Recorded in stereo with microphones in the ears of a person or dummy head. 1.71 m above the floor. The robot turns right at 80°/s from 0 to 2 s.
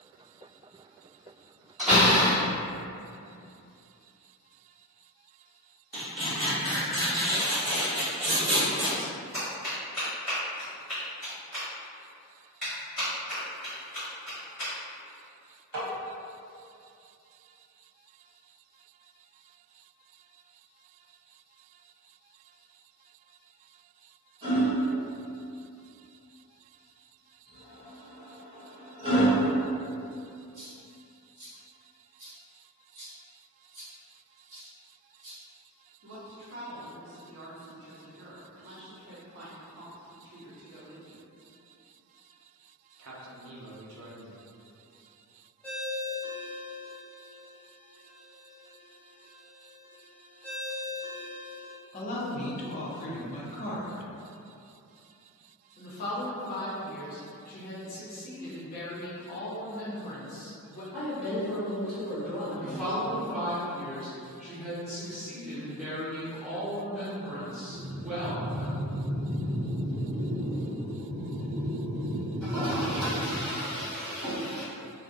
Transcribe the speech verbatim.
Allow me to offer you my card. In the following five years, she had succeeded in burying all remembrance. What I have been for a little tour abroad. In the following five years, she had succeeded in burying all remembrance well.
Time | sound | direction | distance
1.8 | a door slam | 10° right (ahead or behind) | 1.0 m
5.9 | tearing paper | 45° right (ahead or behind) | 1.4 m
9.0 | a clap | centre (ahead or behind) | 1.3 m
15.7 | tapping | 55° right (ahead or behind) | 1.0 m
24.4 | hammering | 25° right (ahead or behind) | 0.9 m
30.6 | a dropped coin | 45° right (ahead or behind) | 1.4 m
36.0 | a woman speaking | 45° right (ahead or behind) | 0.6 m
43.0 | a man speaking | 75° right (ahead or behind) | 0.6 m
45.6 | a ringtone | 5° left (ahead or behind) | 1.2 m
51.9 | a woman speaking | 35° left (ahead or behind) | 0.6 m
55.8 | a woman speaking | 45° left (ahead or behind) | 0.7 m
60.9 | a woman speaking | 5° left (ahead or behind) | 0.7 m
62.5 | a woman speaking | centre (ahead or behind) | 0.9 m
67.7 | breathing | 60° right (ahead or behind) | 0.5 m
72.4 | a toilet flushing | 5° left (ahead or behind) | 1.6 m